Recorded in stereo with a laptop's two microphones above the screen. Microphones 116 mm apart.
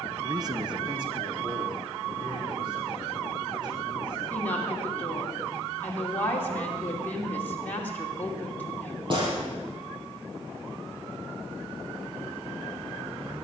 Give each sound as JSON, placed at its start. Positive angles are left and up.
{"t": 0.2, "sound": "a man speaking", "side_deg": -30, "distance_m": 0.6}
{"t": 4.3, "sound": "a woman speaking", "side_deg": 15, "distance_m": 2.5}
{"t": 9.1, "sound": "a gunshot", "side_deg": -45, "distance_m": 5.5}